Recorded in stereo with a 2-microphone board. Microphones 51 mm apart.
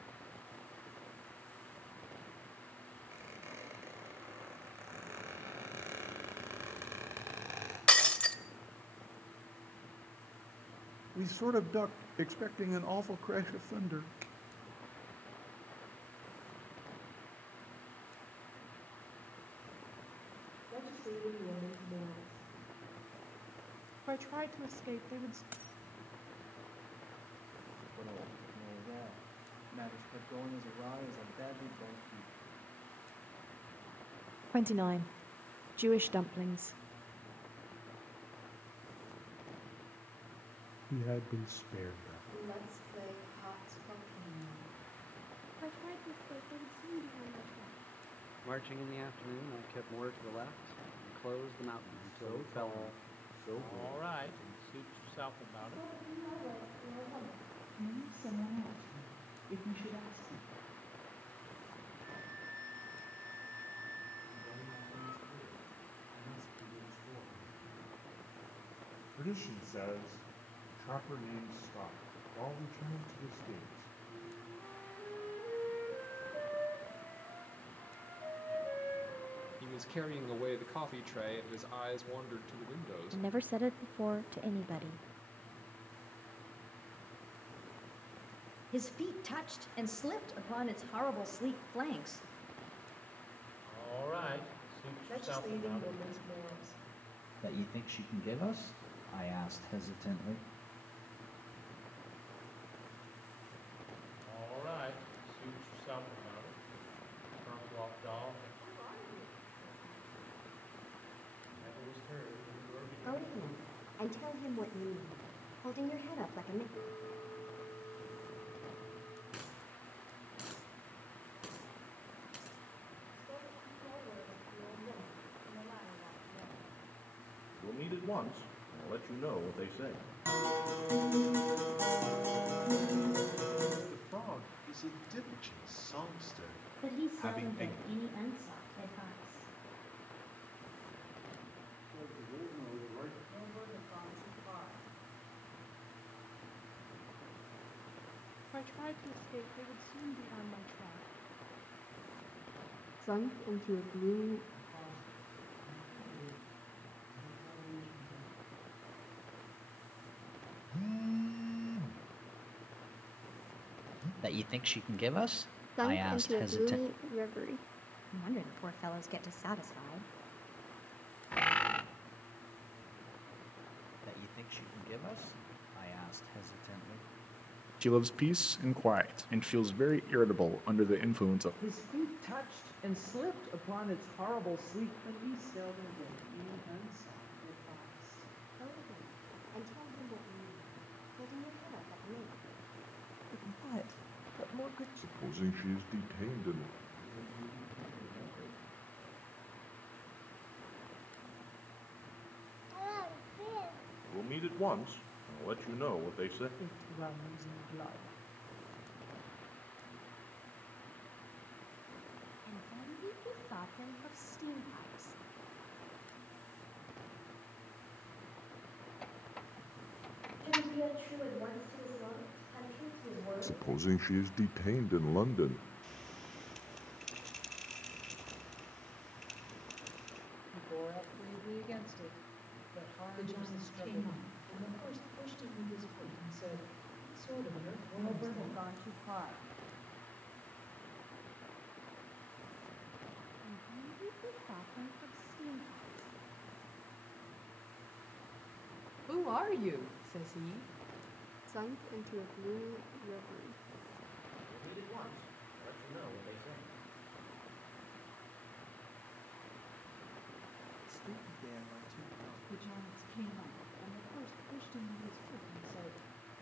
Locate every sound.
3.1 s a squeak: 65° right (ahead or behind), 4.5 m
7.9 s breaking glass: 20° left (ahead or behind), 1.3 m
11.2 s a man speaking: 75° right (ahead or behind), 0.7 m
14.2 s a finger snap: 55° right (ahead or behind), 1.0 m
20.7 s a woman speaking: 35° right (ahead or behind), 4 m
24.1 s a woman speaking: 65° right (ahead or behind), 1.2 m
25.5 s a dropped coin: 45° right (ahead or behind), 2 m
28.0 s a man speaking: 80° right, 2.5 m
34.5 s a woman speaking: 45° right (ahead or behind), 0.5 m
40.9 s a man speaking: 60° left (ahead or behind), 0.6 m
42.3 s a woman speaking: 75° right (ahead or behind), 8 m
45.6 s a woman speaking: 35° right (ahead or behind), 1.1 m
48.4 s a man speaking: 30° left (ahead or behind), 0.9 m
51.9 s a man speaking: 85° left, 1.1 m
53.5 s a man speaking: 35° left (ahead or behind), 1.4 m
55.6 s a woman speaking: 50° right (ahead or behind), 5 m
57.7 s a woman speaking: 35° right (ahead or behind), 2.5 m
62.0 s a flute: 85° right, 4.5 m
64.2 s a man speaking: 80° right, 5.5 m
69.2 s a man speaking: 80° left, 2.0 m
74.1 s a flute: 50° right (ahead or behind), 9.5 m
79.6 s a man speaking: 10° right (ahead or behind), 1.6 m
83.1 s a woman speaking: 35° right (ahead or behind), 0.5 m
88.7 s a woman speaking: 10° left (ahead or behind), 2.0 m
93.7 s a man speaking: 20° left (ahead or behind), 5.5 m
95.1 s a woman speaking: 15° right (ahead or behind), 6.5 m
97.4 s a man speaking: 80° left, 1.4 m
104.2 s a man speaking: 10° right (ahead or behind), 7.5 m
108.6 s a woman speaking: 55° right (ahead or behind), 5.5 m
111.5 s a man speaking: 35° right (ahead or behind), 7 m
113.0 s a woman speaking: 55° left (ahead or behind), 2.5 m
116.8 s a bell: 80° left, 2.5 m
119.3 s a dropped coin: 15° right (ahead or behind), 7 m
123.1 s a woman speaking: 25° right (ahead or behind), 6 m
127.5 s a man speaking: 55° left (ahead or behind), 2 m
130.2 s a guitar: 50° right (ahead or behind), 6 m
133.9 s a man speaking: 20° left (ahead or behind), 3 m
136.8 s a woman speaking: 30° right (ahead or behind), 3 m
141.8 s a man speaking: 40° right (ahead or behind), 3.5 m
143.3 s a woman speaking: 65° right (ahead or behind), 9 m
148.5 s a woman speaking: 30° left (ahead or behind), 1.4 m
153.0 s a woman speaking: 65° left (ahead or behind), 1.4 m
154.5 s a man speaking: 35° right (ahead or behind), 9 m
160.7 s a phone buzzing: 20° left (ahead or behind), 1.2 m
164.2 s a man speaking: 20° right (ahead or behind), 0.7 m
165.8 s a woman speaking: 20° right (ahead or behind), 0.6 m
168.1 s a woman speaking: 70° left (ahead or behind), 1.6 m
171.3 s a bird: 25° left (ahead or behind), 1.1 m
174.1 s a man speaking: 55° left (ahead or behind), 1.2 m
177.8 s a man speaking: 20° right (ahead or behind), 0.6 m
181.6 s a woman speaking: 30° right (ahead or behind), 1.8 m
185.1 s a woman speaking: 75° right (ahead or behind), 3 m
188.6 s a woman speaking: 85° right, 2.5 m
193.3 s a woman speaking: 60° left (ahead or behind), 1.1 m
195.0 s a man speaking: 50° right (ahead or behind), 1.6 m
196.7 s a man speaking: 25° right (ahead or behind), 10 m
202.7 s a child speaking: 25° right (ahead or behind), 1.4 m
204.0 s a man speaking: 50° left (ahead or behind), 1.7 m
206.6 s a woman speaking: 80° left, 1.8 m
212.4 s a woman speaking: 85° left, 1.7 m
219.0 s a squeak: 15° left (ahead or behind), 1.4 m
220.4 s a woman speaking: 40° right (ahead or behind), 10 m
223.4 s a man speaking: 80° left, 0.5 m
225.8 s a bell: 5° left (ahead or behind), 8 m
230.5 s a woman speaking: 25° left (ahead or behind), 3 m
233.2 s a woman speaking: 10° left (ahead or behind), 6.5 m
238.0 s a woman speaking: 55° right (ahead or behind), 1.9 m
243.4 s a woman speaking: 70° right (ahead or behind), 1.1 m
249.1 s a woman speaking: 10° right (ahead or behind), 2 m
251.5 s a woman speaking: 65° right (ahead or behind), 0.7 m
254.5 s a man speaking: 70° right (ahead or behind), 7.5 m
260.9 s a man speaking: 10° right (ahead or behind), 2 m
262.5 s a woman speaking: 30° left (ahead or behind), 3 m